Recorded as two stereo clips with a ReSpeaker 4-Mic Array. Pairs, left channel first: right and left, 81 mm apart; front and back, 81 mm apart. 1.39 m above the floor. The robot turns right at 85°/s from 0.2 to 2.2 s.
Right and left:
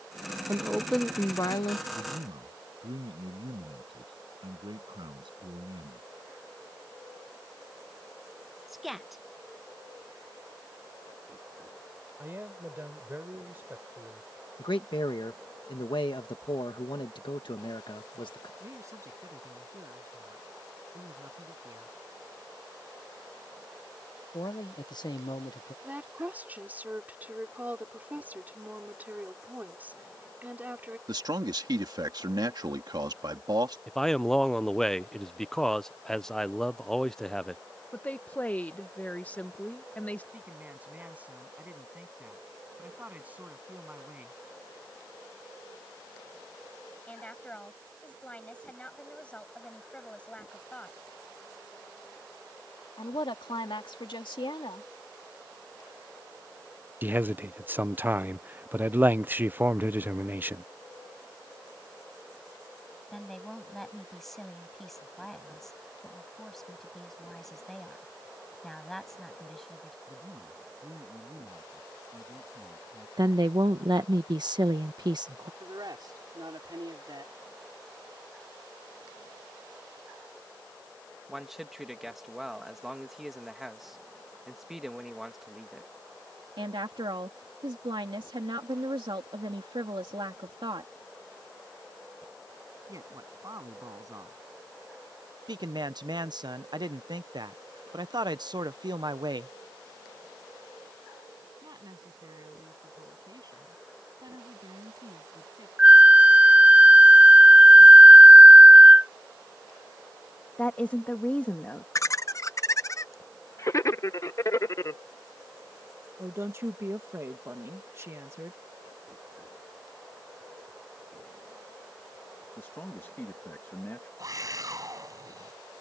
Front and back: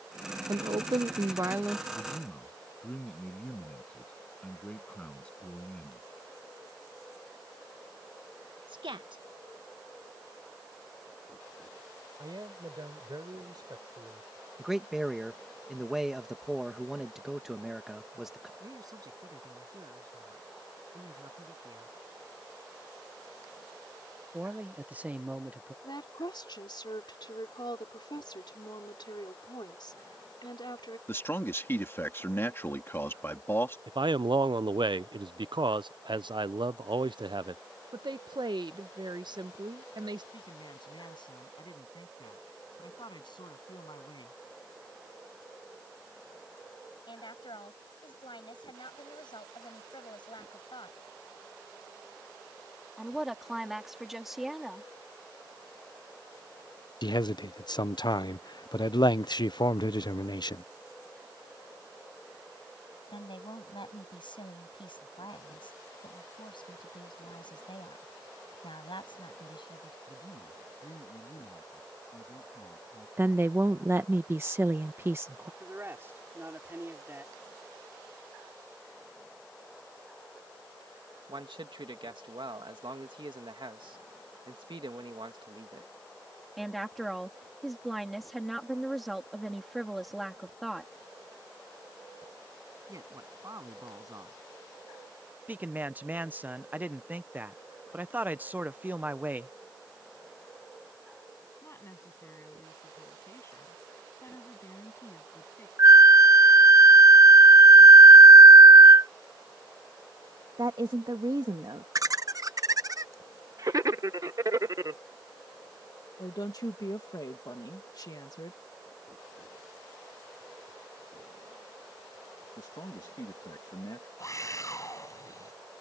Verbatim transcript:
An open and violent war brilliantly illuminated and great crowds pouring in. Scat. I am, madame, very respectfully. The great barrier in the way of the poor who wanted to go to America was the... Forming at the same moment of... That question served to recall the professor to more material points, and after... The strongest heat effects are naturally caused by Boston. If I am long on the way, it is because, as I love always to have it. But they played very simply, and they... Speaking man to man, son, I didn't think that, but I thought I'd sort of feel my way. And after all, his blindness had not been the result of any frivolous lack of thought. And what a climax for Josiana! She hesitated some time, but at length she formed her determination. Then they won't let me be silly and piece of violence, but will force me to be as wise as they are. Now that's not good if you're... Then they won't let me be silly and piece of... For the rest, not a penny of debt. One should treat a guest well as long as he is in the house, and speed him when he wants to leave it. And after all, his blindness had not been the result of any frivolous lack of thought. Yet what volleyballs are. Speaking man to man, son, I didn't think that, but I thought I'd sort of feel my way. Not necessarily for publication, but as a guarantee of good fiction. That isn't the reason, though. Oh, don't you be afraid, Bunny, she answered. The strongest heat effects are natural.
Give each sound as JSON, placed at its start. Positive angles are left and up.
{"t": 0.5, "sound": "a woman speaking", "azimuth_deg": 150}
{"t": 1.9, "sound": "a man speaking", "azimuth_deg": 50}
{"t": 8.7, "sound": "a woman speaking", "azimuth_deg": 180}
{"t": 12.2, "sound": "a man speaking", "azimuth_deg": 155}
{"t": 14.6, "sound": "a man speaking", "azimuth_deg": -95}
{"t": 18.6, "sound": "a man speaking", "azimuth_deg": 140}
{"t": 24.3, "sound": "a man speaking", "azimuth_deg": -110}
{"t": 25.8, "sound": "a woman speaking", "azimuth_deg": 20}
{"t": 31.1, "sound": "a man speaking", "azimuth_deg": 60}
{"t": 33.9, "sound": "a man speaking", "azimuth_deg": -175}
{"t": 37.9, "sound": "a woman speaking", "azimuth_deg": -160}
{"t": 40.3, "sound": "a man speaking", "azimuth_deg": 20}
{"t": 47.1, "sound": "a woman speaking", "azimuth_deg": -15}
{"t": 53.0, "sound": "a woman speaking", "azimuth_deg": -95}
{"t": 57.0, "sound": "a man speaking", "azimuth_deg": 25}
{"t": 63.1, "sound": "a woman speaking", "azimuth_deg": -5}
{"t": 70.1, "sound": "a man speaking", "azimuth_deg": 35}
{"t": 73.2, "sound": "a woman speaking", "azimuth_deg": 120}
{"t": 75.6, "sound": "a man speaking", "azimuth_deg": 120}
{"t": 81.3, "sound": "a man speaking", "azimuth_deg": 175}
{"t": 86.6, "sound": "a woman speaking", "azimuth_deg": 90}
{"t": 92.9, "sound": "a man speaking", "azimuth_deg": 135}
{"t": 95.5, "sound": "a man speaking", "azimuth_deg": 110}
{"t": 101.6, "sound": "a woman speaking", "azimuth_deg": 55}
{"t": 105.8, "sound": "a flute", "azimuth_deg": 160}
{"t": 110.6, "sound": "a woman speaking", "azimuth_deg": -160}
{"t": 112.0, "sound": "laughter", "azimuth_deg": -140}
{"t": 116.2, "sound": "a woman speaking", "azimuth_deg": 35}
{"t": 122.6, "sound": "a man speaking", "azimuth_deg": -30}
{"t": 124.2, "sound": "a scream", "azimuth_deg": 45}